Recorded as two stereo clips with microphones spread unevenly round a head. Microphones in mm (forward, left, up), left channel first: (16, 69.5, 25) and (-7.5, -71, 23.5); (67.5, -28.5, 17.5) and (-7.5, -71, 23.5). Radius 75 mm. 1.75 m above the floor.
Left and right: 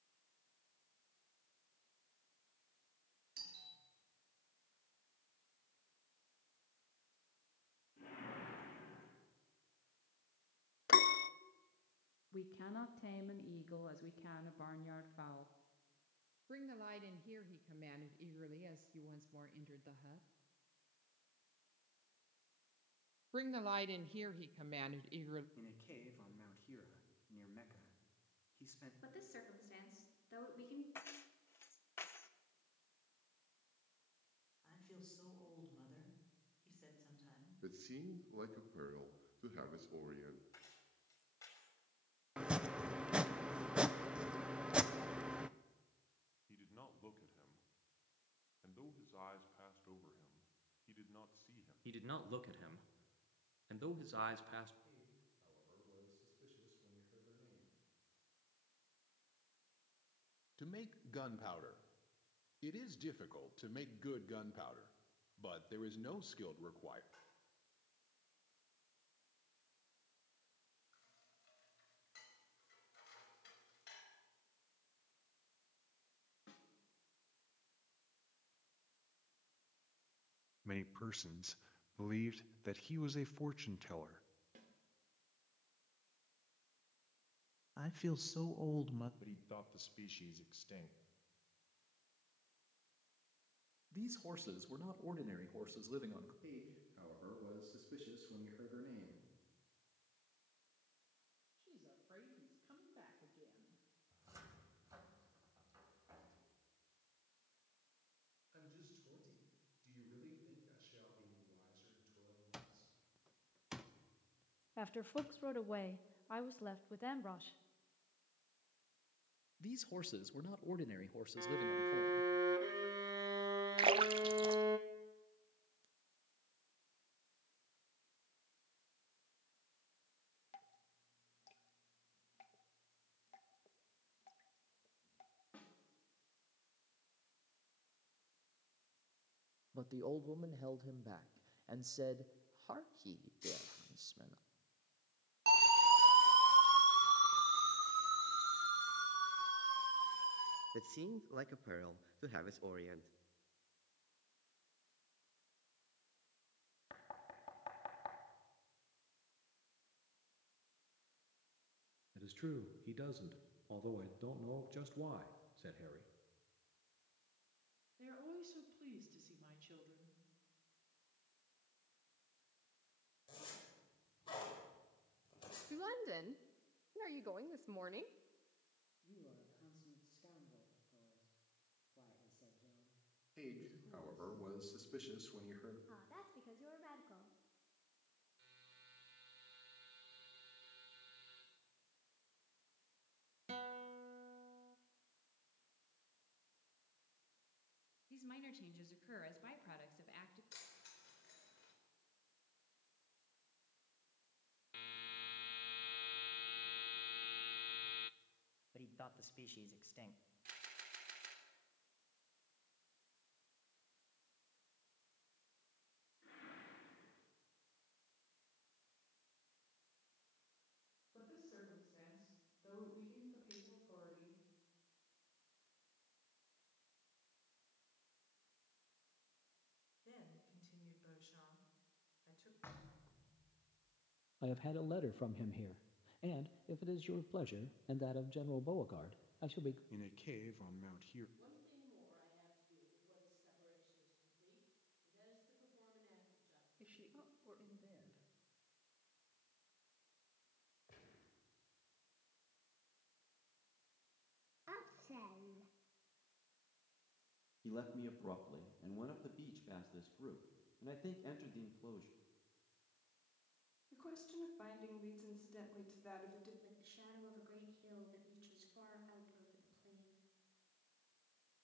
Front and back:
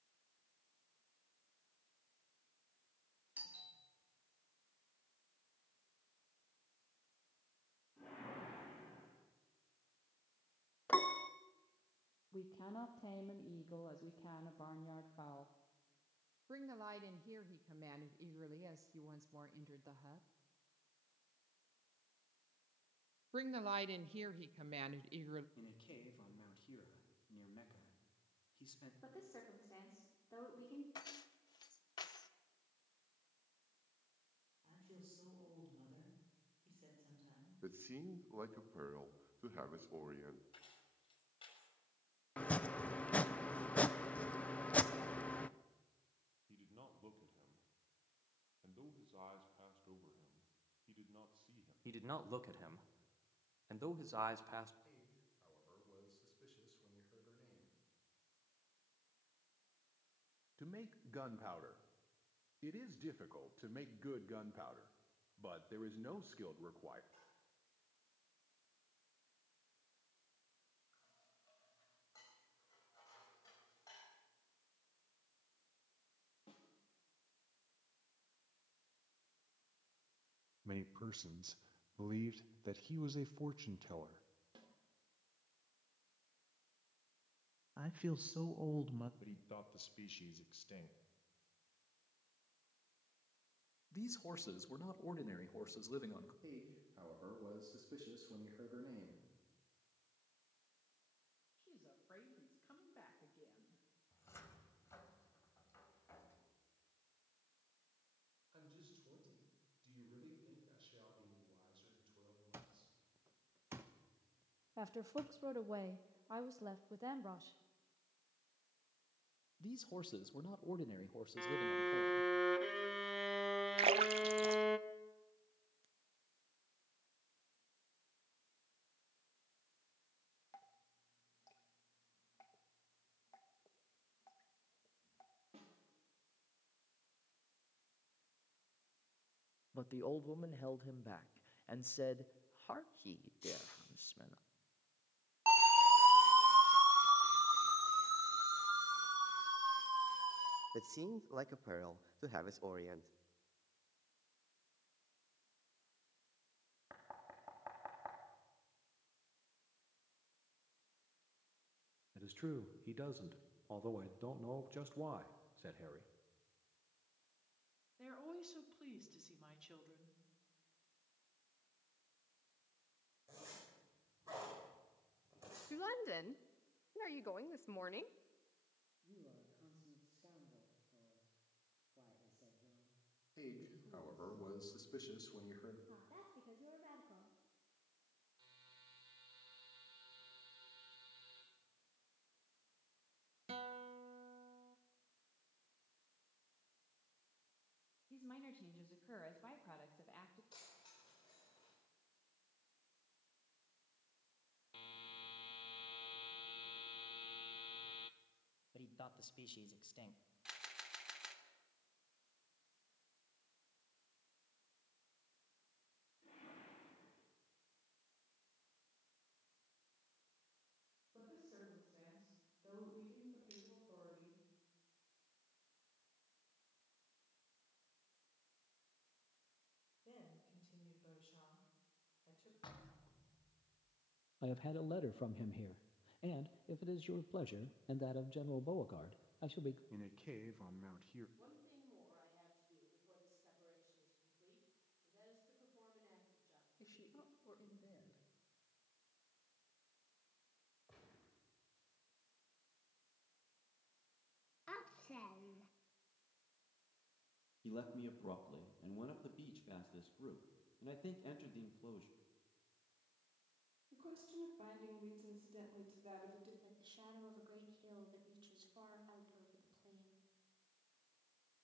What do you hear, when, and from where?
3.4 s a doorbell: 80° right, 7.5 m
8.0 s a whoosh: 115° left, 7 m
10.9 s a piano: 110° left, 0.7 m
12.3 s a woman speaking: 95° left, 1.2 m
16.5 s a woman speaking: 115° right, 0.8 m
23.3 s a woman speaking: 155° right, 0.7 m
25.6 s a man speaking: 5° left, 3.5 m
29.0 s a woman speaking: 105° left, 5 m
30.9 s keys jangling: 10° left, 0.9 m
34.6 s a woman speaking: 165° left, 7.5 m
37.6 s a man speaking: 90° right, 1.8 m
40.5 s keys jangling: 10° left, 5.5 m
42.4 s chopping: 25° right, 0.6 m
46.5 s a man speaking: 155° left, 1.8 m
51.9 s a man speaking: 100° right, 1.4 m
54.8 s a man speaking: 60° right, 6.5 m
60.6 s a man speaking: 140° left, 1.0 m
67.1 s a splash: 170° left, 7.5 m
70.9 s dishes clattering: 100° left, 5.5 m
76.5 s a snare drum: 85° left, 3 m
80.7 s a man speaking: 170° left, 0.5 m
84.5 s a snare drum: 135° right, 2.5 m
87.8 s a woman speaking: 170° left, 0.6 m
89.2 s a man speaking: 25° left, 1.4 m
93.9 s a man speaking: 25° right, 2 m
96.4 s a man speaking: 110° right, 3 m
101.6 s a woman speaking: 40° right, 3 m
104.1 s a cupboard door: 30° right, 4 m
108.5 s a man speaking: 130° right, 6.5 m
112.5 s an alarm clock: 175° left, 0.9 m
114.8 s a woman speaking: 155° left, 0.9 m
119.6 s a man speaking: 75° left, 0.8 m
121.4 s a violin: 80° right, 1.1 m
123.8 s a splash: 155° right, 0.5 m
130.5 s dripping: 85° left, 1.1 m
135.5 s a snare drum: 160° left, 3 m
139.7 s a man speaking: 35° right, 0.8 m
143.4 s breaking glass: 55° left, 5 m
145.5 s a siren: 90° right, 7.5 m; by 150.6 s 115° right, 7 m
150.7 s a man speaking: 100° right, 0.6 m
156.9 s knocking: 135° left, 2.5 m
162.2 s a man speaking: 90° right, 1.2 m
168.0 s a woman speaking: 70° right, 4 m
173.3 s a zipper: 140° left, 7.5 m
175.7 s a woman speaking: 30° right, 0.9 m
179.0 s a man speaking: 140° left, 3.5 m
183.4 s a man speaking: 15° right, 5 m
185.9 s a woman speaking: 165° left, 2.5 m
188.4 s a buzzer: 115° right, 6.5 m
193.5 s a guitar: 150° right, 0.8 m
198.1 s a woman speaking: 110° left, 2.5 m
200.5 s keys jangling: 90° left, 5 m
204.7 s a buzzer: 75° left, 0.5 m
208.7 s a man speaking: 5° left, 1.5 m
210.4 s a camera shutter: 70° right, 3.5 m
216.2 s a whoosh: 75° left, 3 m
221.1 s a woman speaking: 145° left, 9.5 m
223.5 s cutlery clinking: straight behind, 5 m
230.1 s a woman speaking: 85° left, 6.5 m
232.6 s knocking: 5° left, 5 m
234.4 s a man speaking: 30° left, 0.6 m
239.9 s a man speaking: 125° left, 1.0 m
241.4 s a woman speaking: 95° right, 6 m
246.8 s a woman speaking: 20° right, 4.5 m
250.9 s a gunshot: 120° left, 5.5 m
254.7 s a child speaking: 40° right, 1.0 m
257.6 s a man speaking: 15° left, 1.9 m
263.9 s a woman speaking: 165° left, 6 m
266.6 s a woman speaking: 120° right, 5.5 m